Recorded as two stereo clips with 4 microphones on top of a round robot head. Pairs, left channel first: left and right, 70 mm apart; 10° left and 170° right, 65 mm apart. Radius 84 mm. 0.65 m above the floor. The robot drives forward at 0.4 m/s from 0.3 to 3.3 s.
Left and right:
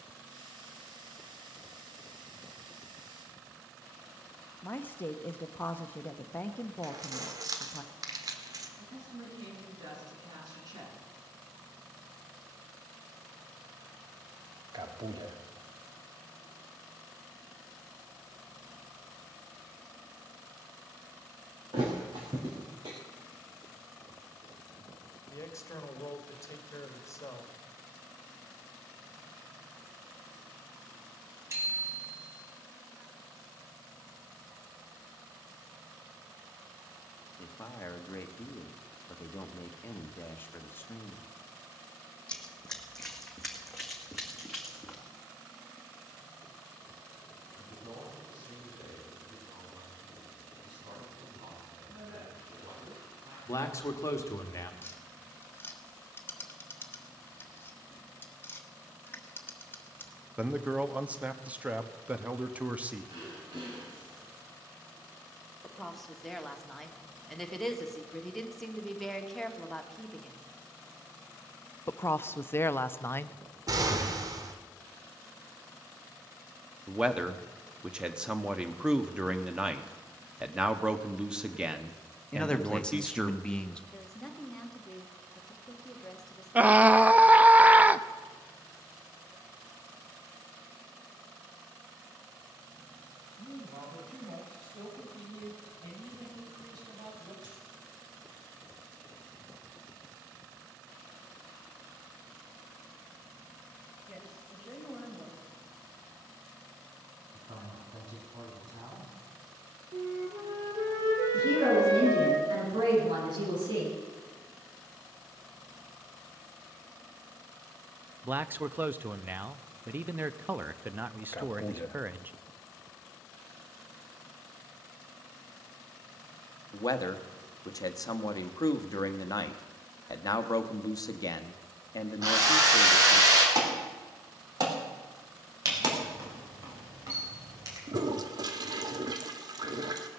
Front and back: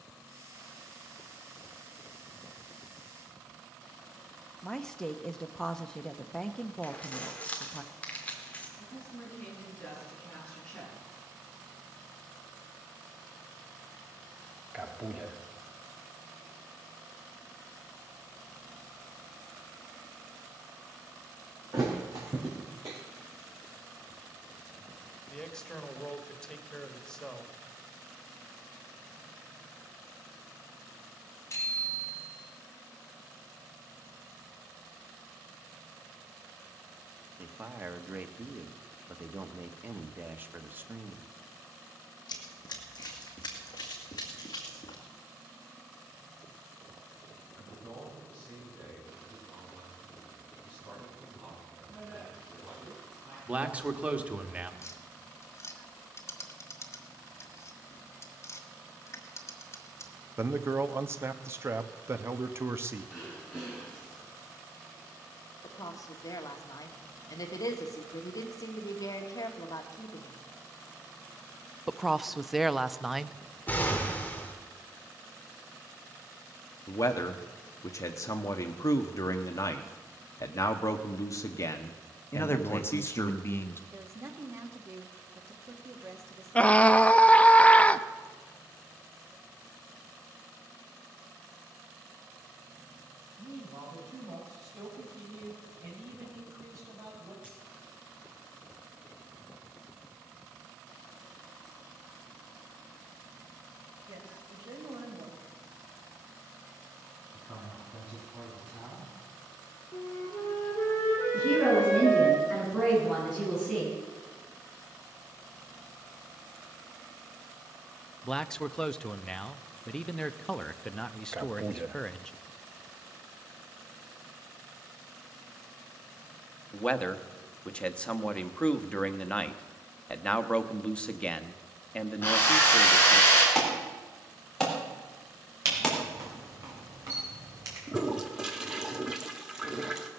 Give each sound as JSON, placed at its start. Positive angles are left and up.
{"t": 4.6, "sound": "a woman speaking", "azimuth_deg": 80, "distance_m": 0.8}
{"t": 6.8, "sound": "keys jangling", "azimuth_deg": -60, "distance_m": 1.5}
{"t": 8.8, "sound": "a woman speaking", "azimuth_deg": -70, "distance_m": 7.0}
{"t": 14.7, "sound": "a man speaking", "azimuth_deg": -95, "distance_m": 1.5}
{"t": 21.7, "sound": "a thud", "azimuth_deg": -125, "distance_m": 3.5}
{"t": 25.3, "sound": "a man speaking", "azimuth_deg": 85, "distance_m": 1.6}
{"t": 31.5, "sound": "a bicycle bell", "azimuth_deg": -40, "distance_m": 3.5}
{"t": 37.4, "sound": "a man speaking", "azimuth_deg": 140, "distance_m": 1.1}
{"t": 42.3, "sound": "running footsteps", "azimuth_deg": 15, "distance_m": 1.4}
{"t": 47.5, "sound": "a man speaking", "azimuth_deg": -100, "distance_m": 7.0}
{"t": 51.9, "sound": "a man speaking", "azimuth_deg": -105, "distance_m": 6.5}
{"t": 53.5, "sound": "a man speaking", "azimuth_deg": 125, "distance_m": 1.5}
{"t": 54.8, "sound": "tapping", "azimuth_deg": 35, "distance_m": 1.4}
{"t": 60.4, "sound": "a man speaking", "azimuth_deg": -150, "distance_m": 1.0}
{"t": 63.1, "sound": "throat clearing", "azimuth_deg": -90, "distance_m": 5.5}
{"t": 65.6, "sound": "a woman speaking", "azimuth_deg": 0, "distance_m": 1.8}
{"t": 71.9, "sound": "a woman speaking", "azimuth_deg": 105, "distance_m": 0.6}
{"t": 73.7, "sound": "an explosion", "azimuth_deg": -60, "distance_m": 1.4}
{"t": 76.9, "sound": "a man speaking", "azimuth_deg": -15, "distance_m": 0.9}
{"t": 82.3, "sound": "a man speaking", "azimuth_deg": 20, "distance_m": 1.1}
{"t": 83.9, "sound": "a woman speaking", "azimuth_deg": 175, "distance_m": 1.5}
{"t": 86.5, "sound": "a scream", "azimuth_deg": -40, "distance_m": 0.7}
{"t": 93.4, "sound": "a man speaking", "azimuth_deg": -120, "distance_m": 5.5}
{"t": 97.4, "sound": "a dropped coin", "azimuth_deg": -95, "distance_m": 5.0}
{"t": 104.1, "sound": "a woman speaking", "azimuth_deg": -170, "distance_m": 4.0}
{"t": 107.3, "sound": "a man speaking", "azimuth_deg": -100, "distance_m": 7.5}
{"t": 109.9, "sound": "a flute", "azimuth_deg": -55, "distance_m": 3.5}
{"t": 111.3, "sound": "a woman speaking", "azimuth_deg": -85, "distance_m": 7.0}
{"t": 118.2, "sound": "a man speaking", "azimuth_deg": -60, "distance_m": 0.6}
{"t": 121.3, "sound": "a man speaking", "azimuth_deg": 135, "distance_m": 0.7}
{"t": 126.7, "sound": "a man speaking", "azimuth_deg": 80, "distance_m": 1.0}
{"t": 132.2, "sound": "a drill", "azimuth_deg": -55, "distance_m": 4.0}
{"t": 133.6, "sound": "an alarm", "azimuth_deg": -75, "distance_m": 3.5}
{"t": 135.7, "sound": "a camera shutter", "azimuth_deg": -130, "distance_m": 4.0}
{"t": 137.9, "sound": "a toilet flushing", "azimuth_deg": -90, "distance_m": 1.2}